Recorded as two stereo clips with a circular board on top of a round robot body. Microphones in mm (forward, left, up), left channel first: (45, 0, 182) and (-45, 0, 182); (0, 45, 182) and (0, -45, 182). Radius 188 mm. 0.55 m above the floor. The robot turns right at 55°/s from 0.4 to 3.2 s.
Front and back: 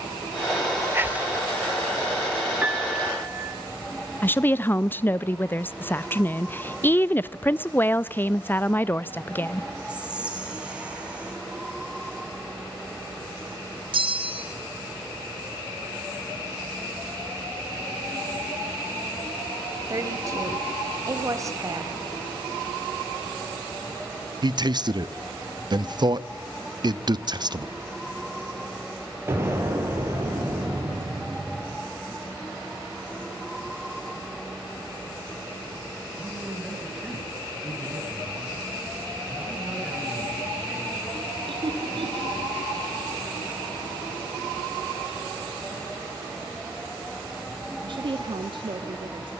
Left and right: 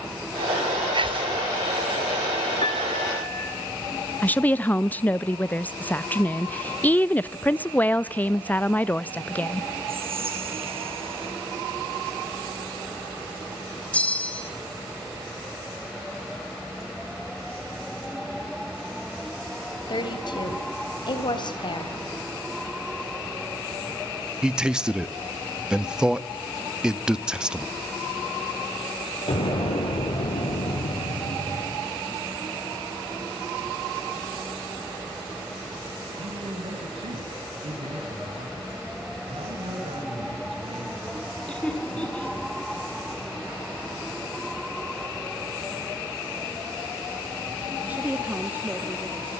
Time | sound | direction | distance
0.9 | whispering | 120° right | 2.5 m
2.6 | a piano | 110° left | 3 m
4.2 | a woman speaking | 40° left | 0.7 m
9.9 | whispering | 100° right | 8 m
13.9 | a bell | 165° left | 3.5 m
19.9 | a woman speaking | 125° left | 3.5 m
24.4 | a man speaking | 170° right | 1.1 m
29.3 | an explosion | 115° left | 6.5 m
36.2 | a man speaking | 100° right | 4.5 m
41.5 | laughter | 165° left | 2.5 m
47.8 | a woman speaking | 160° right | 1.5 m